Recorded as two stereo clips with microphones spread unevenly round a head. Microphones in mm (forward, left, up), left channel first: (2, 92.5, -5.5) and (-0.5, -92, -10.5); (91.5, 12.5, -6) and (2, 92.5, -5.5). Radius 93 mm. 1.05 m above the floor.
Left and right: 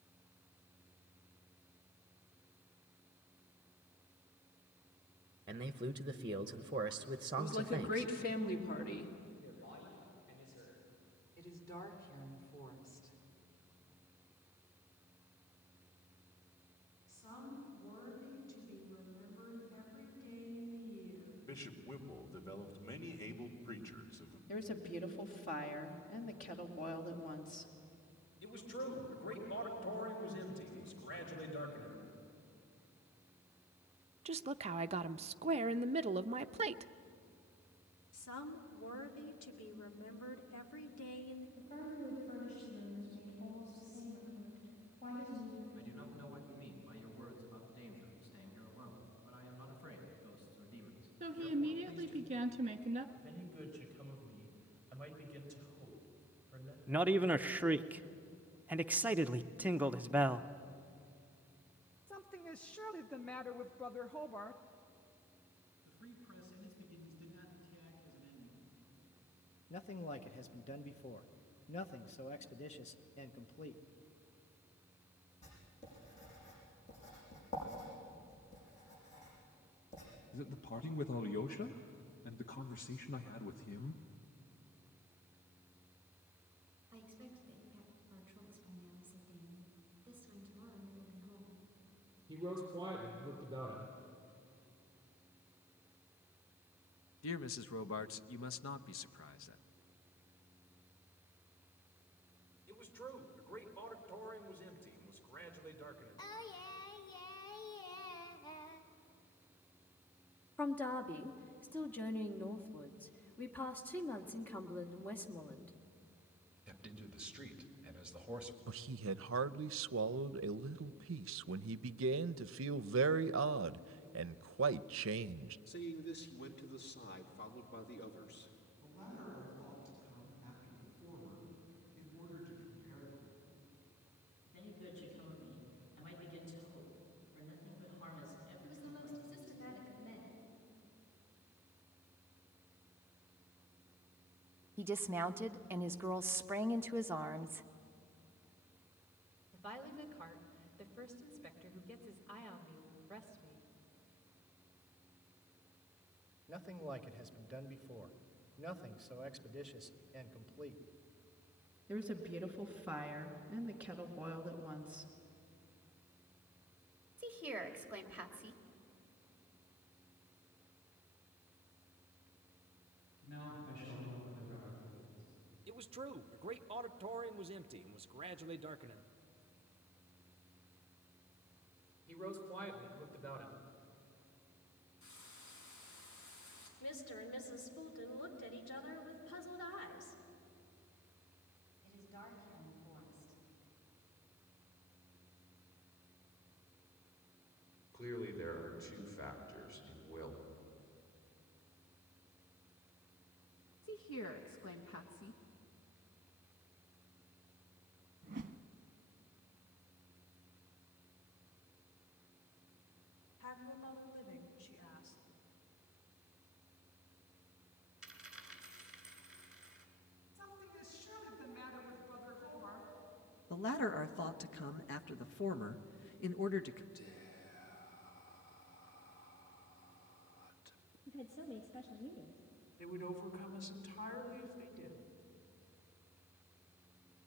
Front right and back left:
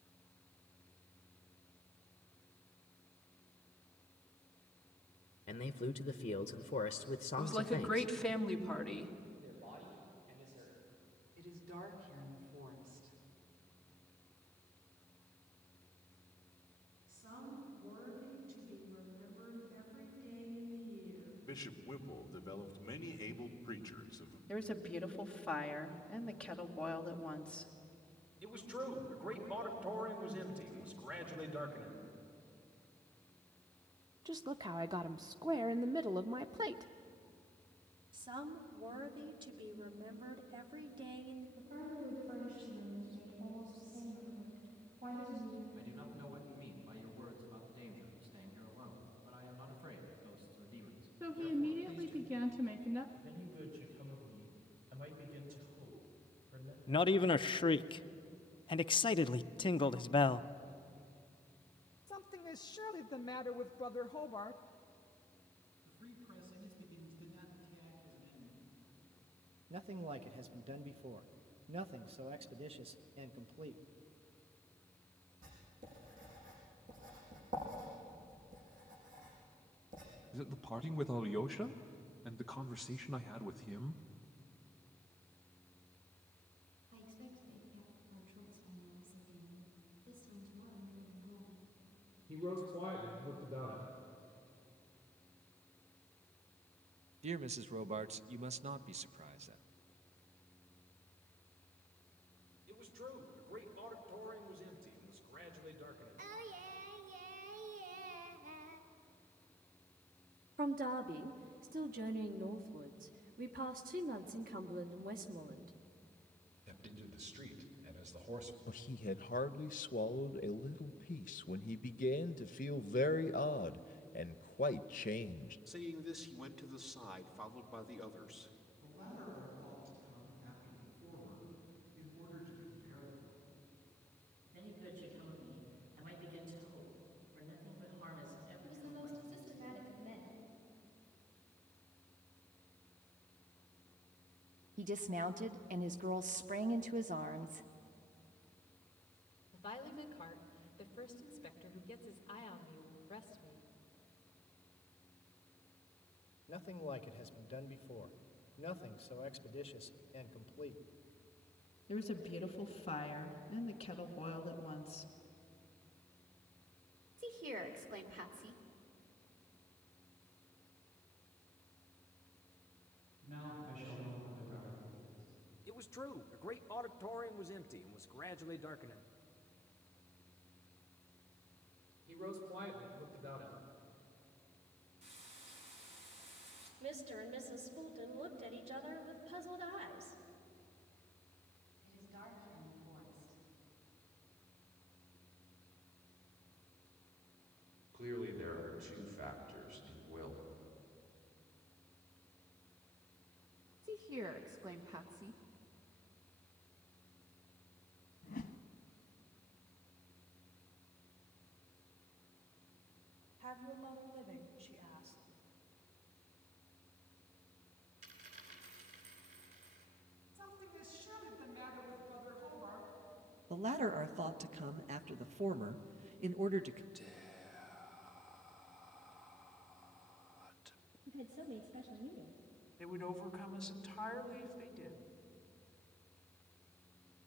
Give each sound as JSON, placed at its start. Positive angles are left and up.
{"t": 5.5, "sound": "a man speaking", "azimuth_deg": -30, "distance_m": 0.8}
{"t": 7.4, "sound": "a woman speaking", "azimuth_deg": 45, "distance_m": 2.0}
{"t": 9.4, "sound": "a man speaking", "azimuth_deg": 120, "distance_m": 4.5}
{"t": 11.4, "sound": "a woman speaking", "azimuth_deg": 165, "distance_m": 3.5}
{"t": 17.1, "sound": "a woman speaking", "azimuth_deg": 160, "distance_m": 9.0}
{"t": 21.4, "sound": "a man speaking", "azimuth_deg": 15, "distance_m": 2.0}
{"t": 24.5, "sound": "a woman speaking", "azimuth_deg": 40, "distance_m": 2.5}
{"t": 28.4, "sound": "a man speaking", "azimuth_deg": 60, "distance_m": 3.5}
{"t": 34.2, "sound": "a woman speaking", "azimuth_deg": -150, "distance_m": 0.6}
{"t": 38.1, "sound": "a woman speaking", "azimuth_deg": 90, "distance_m": 2.5}
{"t": 41.6, "sound": "a woman speaking", "azimuth_deg": 140, "distance_m": 7.0}
{"t": 45.8, "sound": "a man speaking", "azimuth_deg": 95, "distance_m": 7.5}
{"t": 51.2, "sound": "a woman speaking", "azimuth_deg": -145, "distance_m": 1.4}
{"t": 53.1, "sound": "a man speaking", "azimuth_deg": 175, "distance_m": 4.0}
{"t": 56.9, "sound": "a man speaking", "azimuth_deg": -15, "distance_m": 0.6}
{"t": 62.1, "sound": "a woman speaking", "azimuth_deg": 5, "distance_m": 0.6}
{"t": 65.8, "sound": "a man speaking", "azimuth_deg": 95, "distance_m": 9.5}
{"t": 69.7, "sound": "a man speaking", "azimuth_deg": 135, "distance_m": 1.1}
{"t": 75.4, "sound": "writing", "azimuth_deg": 145, "distance_m": 8.0}
{"t": 80.3, "sound": "a man speaking", "azimuth_deg": 50, "distance_m": 1.0}
{"t": 86.9, "sound": "a woman speaking", "azimuth_deg": -170, "distance_m": 5.0}
{"t": 92.3, "sound": "a man speaking", "azimuth_deg": -165, "distance_m": 3.5}
{"t": 97.2, "sound": "a man speaking", "azimuth_deg": 110, "distance_m": 0.8}
{"t": 102.7, "sound": "a man speaking", "azimuth_deg": 170, "distance_m": 3.5}
{"t": 106.2, "sound": "singing", "azimuth_deg": 160, "distance_m": 1.1}
{"t": 110.6, "sound": "a woman speaking", "azimuth_deg": 170, "distance_m": 1.4}
{"t": 116.7, "sound": "a man speaking", "azimuth_deg": -175, "distance_m": 2.0}
{"t": 118.7, "sound": "a man speaking", "azimuth_deg": -75, "distance_m": 0.6}
{"t": 125.7, "sound": "a man speaking", "azimuth_deg": 50, "distance_m": 2.5}
{"t": 128.8, "sound": "a man speaking", "azimuth_deg": 165, "distance_m": 10.0}
{"t": 134.5, "sound": "a man speaking", "azimuth_deg": 140, "distance_m": 10.0}
{"t": 138.6, "sound": "a woman speaking", "azimuth_deg": 120, "distance_m": 5.5}
{"t": 144.8, "sound": "a woman speaking", "azimuth_deg": -170, "distance_m": 0.8}
{"t": 149.5, "sound": "a woman speaking", "azimuth_deg": 5, "distance_m": 1.9}
{"t": 156.5, "sound": "a man speaking", "azimuth_deg": 0, "distance_m": 1.4}
{"t": 161.9, "sound": "a woman speaking", "azimuth_deg": -10, "distance_m": 2.0}
{"t": 167.2, "sound": "a woman speaking", "azimuth_deg": -170, "distance_m": 1.9}
{"t": 173.2, "sound": "a man speaking", "azimuth_deg": 125, "distance_m": 7.5}
{"t": 175.7, "sound": "a man speaking", "azimuth_deg": -90, "distance_m": 0.6}
{"t": 182.1, "sound": "a man speaking", "azimuth_deg": 170, "distance_m": 4.5}
{"t": 185.0, "sound": "frying", "azimuth_deg": 110, "distance_m": 6.0}
{"t": 186.8, "sound": "a woman speaking", "azimuth_deg": 110, "distance_m": 3.5}
{"t": 191.8, "sound": "a woman speaking", "azimuth_deg": 165, "distance_m": 7.0}
{"t": 197.9, "sound": "a man speaking", "azimuth_deg": 160, "distance_m": 5.0}
{"t": 203.8, "sound": "a woman speaking", "azimuth_deg": 85, "distance_m": 1.4}
{"t": 208.2, "sound": "a whoosh", "azimuth_deg": -40, "distance_m": 0.9}
{"t": 213.4, "sound": "a woman speaking", "azimuth_deg": 110, "distance_m": 4.0}
{"t": 218.0, "sound": "a dropped coin", "azimuth_deg": -175, "distance_m": 3.0}
{"t": 220.3, "sound": "a woman speaking", "azimuth_deg": 95, "distance_m": 9.5}
{"t": 223.5, "sound": "a man speaking", "azimuth_deg": 120, "distance_m": 1.2}
{"t": 226.9, "sound": "whispering", "azimuth_deg": 50, "distance_m": 1.7}
{"t": 231.1, "sound": "a woman speaking", "azimuth_deg": 145, "distance_m": 1.7}
{"t": 232.8, "sound": "a woman speaking", "azimuth_deg": 45, "distance_m": 3.5}